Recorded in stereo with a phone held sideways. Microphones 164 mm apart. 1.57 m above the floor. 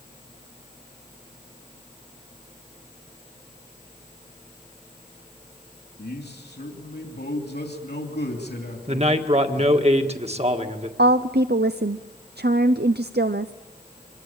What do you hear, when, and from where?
6.0 s a man speaking: 90° left, 3 m
8.9 s a man speaking: 40° right (ahead or behind), 1.8 m
11.0 s a woman speaking: 80° right, 0.6 m